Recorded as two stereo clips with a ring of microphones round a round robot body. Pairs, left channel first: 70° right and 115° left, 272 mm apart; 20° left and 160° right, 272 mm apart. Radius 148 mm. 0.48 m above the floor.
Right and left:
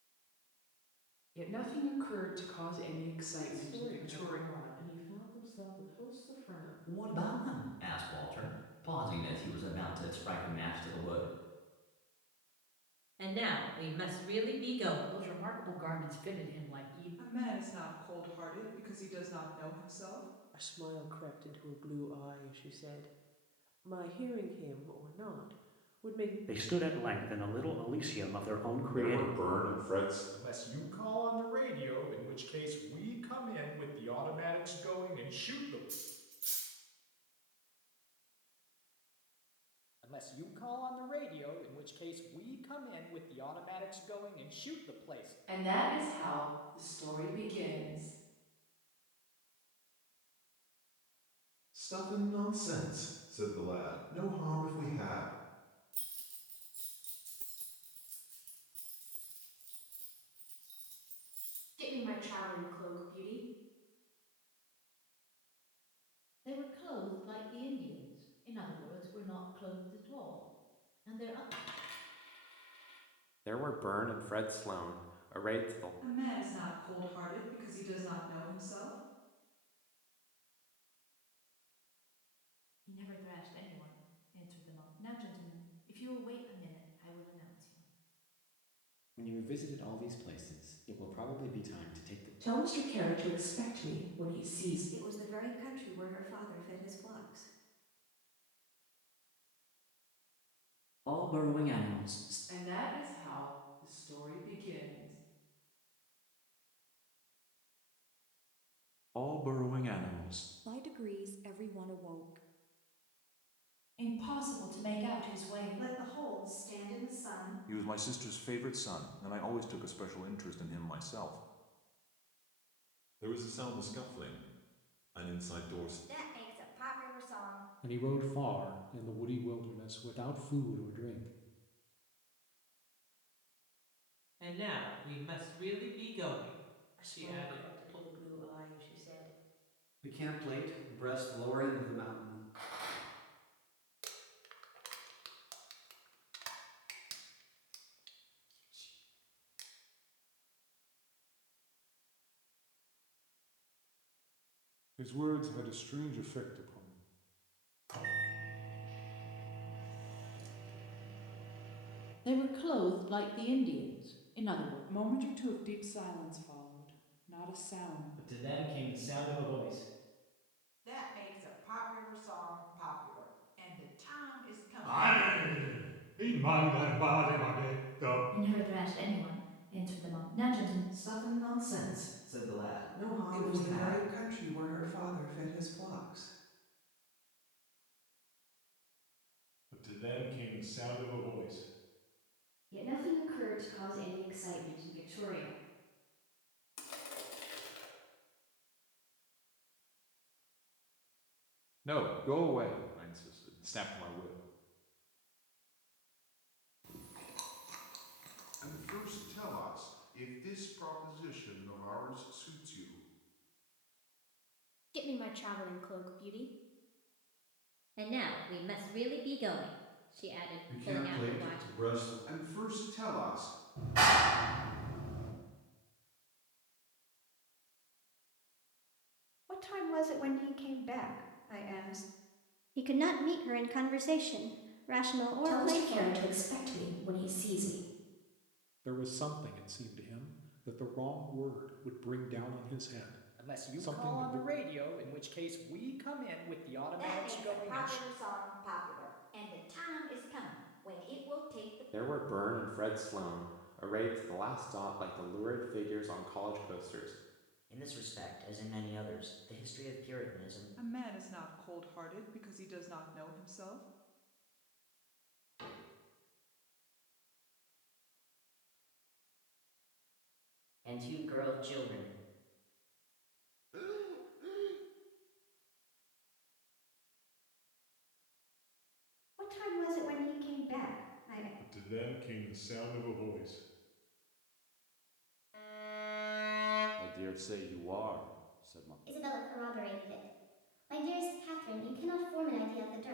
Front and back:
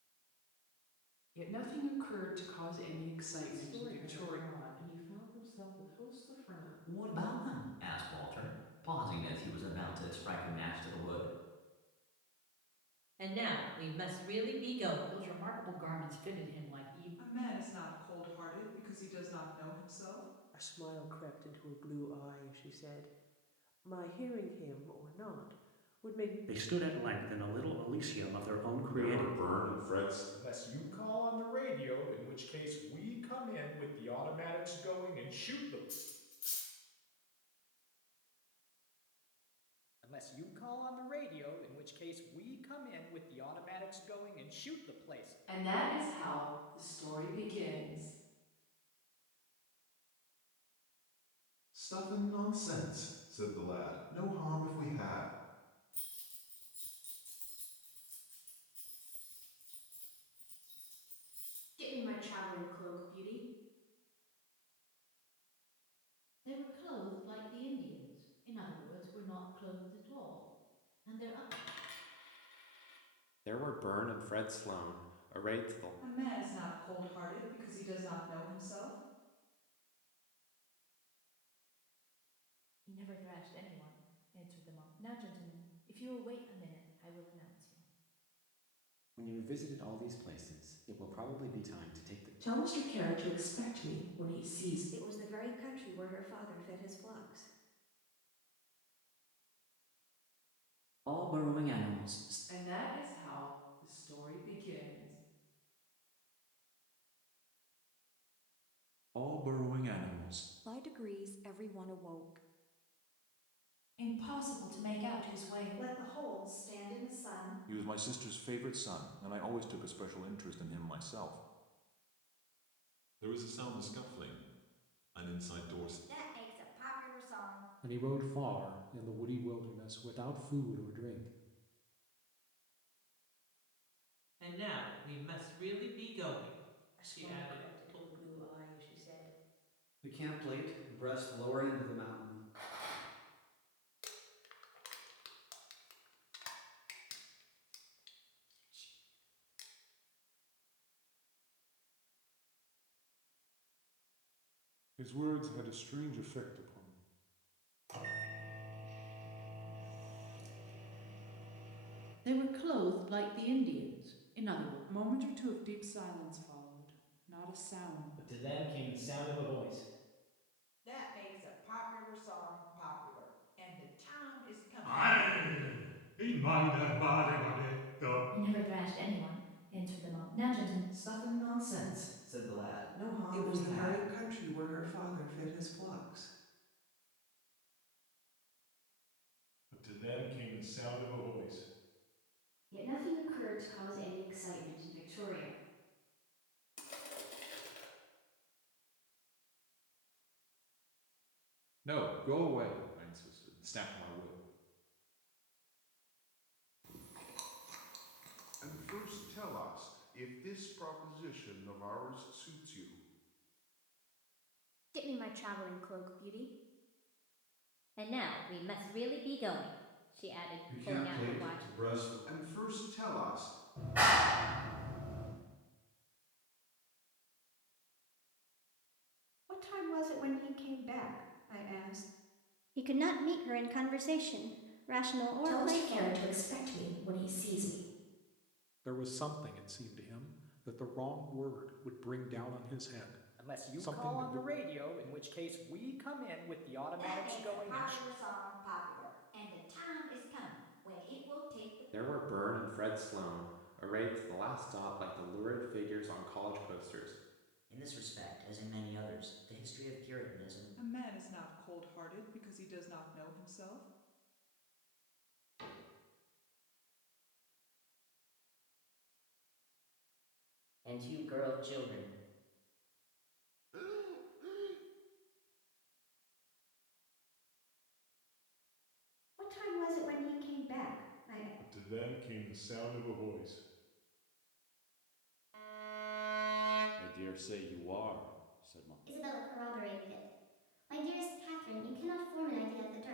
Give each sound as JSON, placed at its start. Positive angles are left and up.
{"t": 1.4, "sound": "a woman speaking", "azimuth_deg": 20, "distance_m": 2.5}
{"t": 3.4, "sound": "a woman speaking", "azimuth_deg": -10, "distance_m": 2.0}
{"t": 6.9, "sound": "a man speaking", "azimuth_deg": -5, "distance_m": 3.0}
{"t": 13.2, "sound": "a woman speaking", "azimuth_deg": 150, "distance_m": 1.9}
{"t": 15.1, "sound": "a man speaking", "azimuth_deg": 150, "distance_m": 1.8}
{"t": 17.2, "sound": "a woman speaking", "azimuth_deg": 30, "distance_m": 1.8}
{"t": 20.5, "sound": "a woman speaking", "azimuth_deg": 80, "distance_m": 0.9}
{"t": 26.5, "sound": "a man speaking", "azimuth_deg": -165, "distance_m": 1.1}
{"t": 29.0, "sound": "a man speaking", "azimuth_deg": 20, "distance_m": 1.5}
{"t": 30.3, "sound": "a man speaking", "azimuth_deg": 80, "distance_m": 1.9}
{"t": 35.9, "sound": "cutlery clinking", "azimuth_deg": 65, "distance_m": 1.9}
{"t": 40.0, "sound": "a man speaking", "azimuth_deg": -5, "distance_m": 0.9}
{"t": 45.5, "sound": "a woman speaking", "azimuth_deg": 60, "distance_m": 3.5}
{"t": 51.7, "sound": "a man speaking", "azimuth_deg": 55, "distance_m": 2.5}
{"t": 55.9, "sound": "keys jangling", "azimuth_deg": 105, "distance_m": 2.5}
{"t": 61.8, "sound": "a woman speaking", "azimuth_deg": 90, "distance_m": 4.0}
{"t": 66.5, "sound": "a woman speaking", "azimuth_deg": 20, "distance_m": 3.0}
{"t": 71.5, "sound": "a dropped coin", "azimuth_deg": 0, "distance_m": 1.5}
{"t": 73.5, "sound": "a man speaking", "azimuth_deg": 10, "distance_m": 0.8}
{"t": 76.0, "sound": "a woman speaking", "azimuth_deg": 95, "distance_m": 2.5}
{"t": 82.9, "sound": "a woman speaking", "azimuth_deg": -60, "distance_m": 2.0}
{"t": 89.2, "sound": "a man speaking", "azimuth_deg": -90, "distance_m": 1.2}
{"t": 92.4, "sound": "a woman speaking", "azimuth_deg": 60, "distance_m": 2.0}
{"t": 94.9, "sound": "a woman speaking", "azimuth_deg": 115, "distance_m": 2.5}
{"t": 101.1, "sound": "a man speaking", "azimuth_deg": -100, "distance_m": 1.3}
{"t": 102.5, "sound": "a woman speaking", "azimuth_deg": 70, "distance_m": 2.5}
{"t": 109.2, "sound": "a man speaking", "azimuth_deg": -150, "distance_m": 0.8}
{"t": 110.7, "sound": "a woman speaking", "azimuth_deg": 115, "distance_m": 0.7}
{"t": 114.0, "sound": "a woman speaking", "azimuth_deg": 0, "distance_m": 3.0}
{"t": 115.8, "sound": "a woman speaking", "azimuth_deg": 100, "distance_m": 2.0}
{"t": 117.7, "sound": "a man speaking", "azimuth_deg": -120, "distance_m": 0.8}
{"t": 123.2, "sound": "a man speaking", "azimuth_deg": -165, "distance_m": 1.4}
{"t": 126.1, "sound": "a woman speaking", "azimuth_deg": 160, "distance_m": 1.9}
{"t": 127.8, "sound": "a man speaking", "azimuth_deg": -105, "distance_m": 0.8}
{"t": 134.4, "sound": "a woman speaking", "azimuth_deg": -175, "distance_m": 2.5}
{"t": 137.0, "sound": "a woman speaking", "azimuth_deg": 150, "distance_m": 2.5}
{"t": 140.0, "sound": "a man speaking", "azimuth_deg": 90, "distance_m": 3.0}
{"t": 142.6, "sound": "a rattle", "azimuth_deg": 125, "distance_m": 3.5}
{"t": 144.0, "sound": "crumpling", "azimuth_deg": 70, "distance_m": 0.8}
{"t": 148.7, "sound": "whispering", "azimuth_deg": -175, "distance_m": 1.5}
{"t": 155.0, "sound": "a man speaking", "azimuth_deg": 160, "distance_m": 0.8}
{"t": 157.9, "sound": "a microwave", "azimuth_deg": 140, "distance_m": 0.9}
{"t": 162.2, "sound": "a woman speaking", "azimuth_deg": -130, "distance_m": 1.1}
{"t": 164.9, "sound": "a woman speaking", "azimuth_deg": -120, "distance_m": 1.1}
{"t": 168.2, "sound": "a man speaking", "azimuth_deg": 85, "distance_m": 1.8}
{"t": 170.8, "sound": "a woman speaking", "azimuth_deg": 90, "distance_m": 2.0}
{"t": 174.8, "sound": "singing", "azimuth_deg": 45, "distance_m": 1.5}
{"t": 178.3, "sound": "a woman speaking", "azimuth_deg": 145, "distance_m": 2.5}
{"t": 180.9, "sound": "a man speaking", "azimuth_deg": 110, "distance_m": 3.5}
{"t": 183.3, "sound": "a woman speaking", "azimuth_deg": 165, "distance_m": 3.0}
{"t": 189.7, "sound": "a man speaking", "azimuth_deg": 40, "distance_m": 3.5}
{"t": 192.7, "sound": "a woman speaking", "azimuth_deg": 165, "distance_m": 3.5}
{"t": 196.8, "sound": "crushing", "azimuth_deg": -40, "distance_m": 1.4}
{"t": 201.8, "sound": "a man speaking", "azimuth_deg": -165, "distance_m": 0.8}
{"t": 206.8, "sound": "chewing", "azimuth_deg": 160, "distance_m": 1.1}
{"t": 208.6, "sound": "a man speaking", "azimuth_deg": -60, "distance_m": 1.7}
{"t": 214.9, "sound": "a woman speaking", "azimuth_deg": -95, "distance_m": 0.8}
{"t": 218.0, "sound": "a woman speaking", "azimuth_deg": 100, "distance_m": 0.8}
{"t": 220.7, "sound": "a man speaking", "azimuth_deg": 155, "distance_m": 3.0}
{"t": 222.3, "sound": "a man speaking", "azimuth_deg": 35, "distance_m": 3.5}
{"t": 223.8, "sound": "a clap", "azimuth_deg": 120, "distance_m": 1.9}
{"t": 229.5, "sound": "a woman speaking", "azimuth_deg": -155, "distance_m": 1.6}
{"t": 232.8, "sound": "a woman speaking", "azimuth_deg": 160, "distance_m": 0.8}
{"t": 235.4, "sound": "a woman speaking", "azimuth_deg": 75, "distance_m": 2.5}
{"t": 238.8, "sound": "a man speaking", "azimuth_deg": 110, "distance_m": 0.9}
{"t": 243.4, "sound": "a man speaking", "azimuth_deg": 125, "distance_m": 1.0}
{"t": 247.0, "sound": "a woman speaking", "azimuth_deg": 180, "distance_m": 1.9}
{"t": 251.9, "sound": "a man speaking", "azimuth_deg": 180, "distance_m": 0.8}
{"t": 257.7, "sound": "a man speaking", "azimuth_deg": -150, "distance_m": 1.7}
{"t": 260.8, "sound": "a woman speaking", "azimuth_deg": 30, "distance_m": 0.9}
{"t": 265.6, "sound": "a cupboard door", "azimuth_deg": 150, "distance_m": 3.5}
{"t": 270.9, "sound": "a man speaking", "azimuth_deg": 130, "distance_m": 2.5}
{"t": 273.7, "sound": "breathing", "azimuth_deg": 165, "distance_m": 0.6}
{"t": 279.4, "sound": "a woman speaking", "azimuth_deg": -25, "distance_m": 2.5}
{"t": 281.6, "sound": "a man speaking", "azimuth_deg": -95, "distance_m": 1.7}
{"t": 285.5, "sound": "a violin", "azimuth_deg": -125, "distance_m": 1.0}
{"t": 287.0, "sound": "a man speaking", "azimuth_deg": 45, "distance_m": 0.9}
{"t": 289.1, "sound": "a woman speaking", "azimuth_deg": 165, "distance_m": 3.0}